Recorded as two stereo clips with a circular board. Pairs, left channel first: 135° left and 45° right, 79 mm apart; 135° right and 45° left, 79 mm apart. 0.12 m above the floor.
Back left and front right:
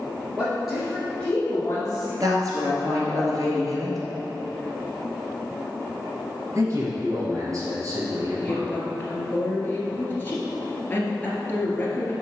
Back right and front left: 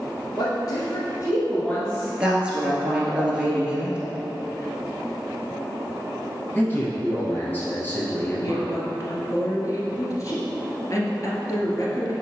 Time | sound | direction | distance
0.4 | a woman speaking | 125° right | 2 m
2.2 | a woman speaking | 30° right | 2.5 m
6.5 | a man speaking | 75° right | 2 m
8.4 | a woman speaking | 165° right | 1.9 m